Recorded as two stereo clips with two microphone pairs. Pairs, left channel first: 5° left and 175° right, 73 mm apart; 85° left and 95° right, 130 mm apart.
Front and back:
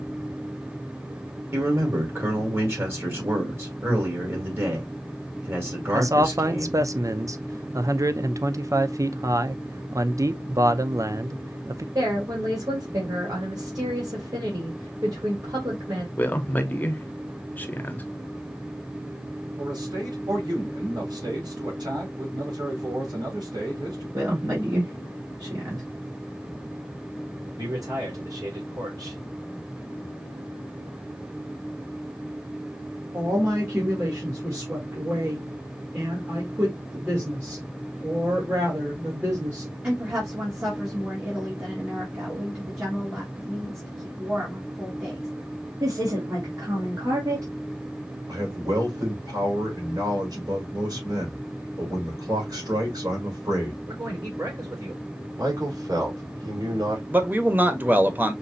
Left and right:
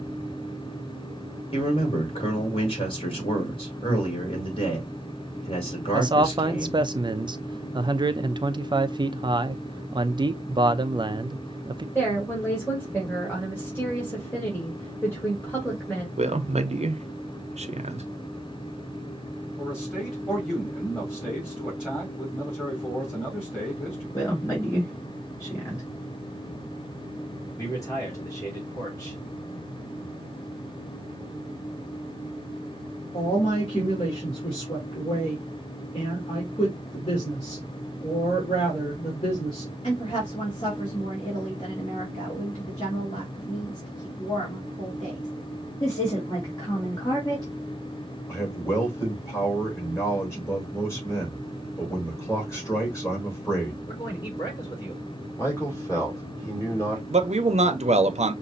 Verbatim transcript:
He remembered Colonel Winchester's words earlier in the day, and as the darkness I saw fine came, specimens a hundred and twenty-five feet high on deep bottom land. There, one lays one's finger on a mysterious affinity between public men. Well, my dear, she added. For a state or union of states to attack with military force another state is to... Well, my dear, she added. We retire to the shaded porch. All my accumulations were swept away, and I quit the business. Or rather, the business. And perhaps one suffers more in Italy than in America, owing to the general lack of means to keep warm on cold days. This isn't like a common carpet. I have wealth and power and knowledge above most men, but when the clock strikes, I'm afraid. We're going to eat breakfast with you. Michael felt he knew not. But we will not dwell upon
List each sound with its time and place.
1.5 s a man speaking: 130° left, 2.5 m
5.9 s a man speaking: 140° right, 0.5 m
11.9 s a woman speaking: 160° left, 2.5 m
16.2 s a man speaking: 60° right, 0.8 m
19.6 s a man speaking: 160° left, 3 m
24.1 s a man speaking: 150° left, 2.5 m
27.6 s a man speaking: 150° left, 2 m
33.1 s a woman speaking: 130° left, 2 m
39.8 s a woman speaking: 130° left, 1.9 m
45.8 s a woman speaking: 145° left, 1.8 m
48.3 s a man speaking: 155° left, 3 m
53.9 s a man speaking: 140° left, 3.5 m
55.4 s a man speaking: 150° left, 2.5 m
57.1 s a man speaking: 115° right, 0.8 m